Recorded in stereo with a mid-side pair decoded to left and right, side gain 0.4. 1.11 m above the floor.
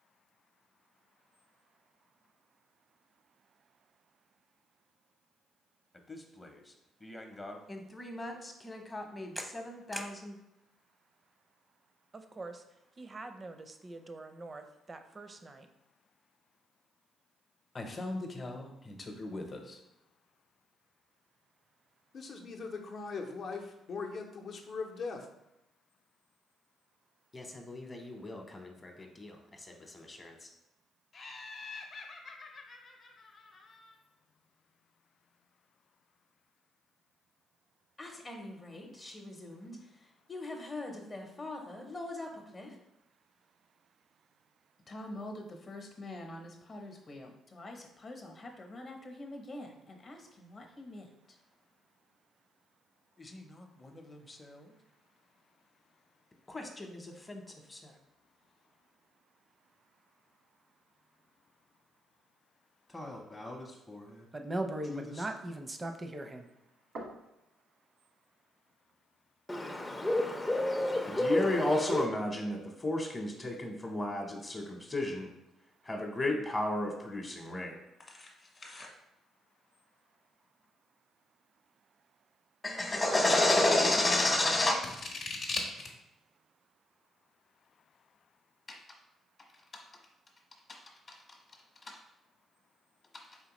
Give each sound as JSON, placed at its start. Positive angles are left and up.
{"t": 5.9, "sound": "a man speaking", "azimuth_deg": 25, "distance_m": 0.7}
{"t": 7.7, "sound": "a woman speaking", "azimuth_deg": 25, "distance_m": 0.8}
{"t": 9.3, "sound": "a camera shutter", "azimuth_deg": -5, "distance_m": 0.6}
{"t": 12.1, "sound": "a woman speaking", "azimuth_deg": -30, "distance_m": 0.5}
{"t": 17.8, "sound": "a man speaking", "azimuth_deg": 40, "distance_m": 0.8}
{"t": 22.1, "sound": "a man speaking", "azimuth_deg": 60, "distance_m": 0.7}
{"t": 27.3, "sound": "a man speaking", "azimuth_deg": 30, "distance_m": 0.8}
{"t": 31.1, "sound": "laughter", "azimuth_deg": 50, "distance_m": 0.8}
{"t": 38.0, "sound": "a woman speaking", "azimuth_deg": 35, "distance_m": 0.7}
{"t": 44.8, "sound": "a woman speaking", "azimuth_deg": 45, "distance_m": 0.9}
{"t": 47.5, "sound": "a woman speaking", "azimuth_deg": 45, "distance_m": 0.9}
{"t": 53.2, "sound": "a man speaking", "azimuth_deg": 25, "distance_m": 0.7}
{"t": 56.3, "sound": "a woman speaking", "azimuth_deg": 30, "distance_m": 0.8}
{"t": 62.9, "sound": "a man speaking", "azimuth_deg": 15, "distance_m": 0.7}
{"t": 64.3, "sound": "a man speaking", "azimuth_deg": -25, "distance_m": 0.6}
{"t": 67.0, "sound": "knocking", "azimuth_deg": -65, "distance_m": 0.8}
{"t": 69.5, "sound": "a bird", "azimuth_deg": 20, "distance_m": 0.5}
{"t": 71.1, "sound": "a man speaking", "azimuth_deg": 30, "distance_m": 0.8}
{"t": 78.0, "sound": "tearing paper", "azimuth_deg": 35, "distance_m": 1.0}
{"t": 82.6, "sound": "a drill", "azimuth_deg": 25, "distance_m": 0.8}
{"t": 84.8, "sound": "scissors", "azimuth_deg": 60, "distance_m": 0.8}
{"t": 88.7, "sound": "typing on a keyboard", "azimuth_deg": 40, "distance_m": 1.0}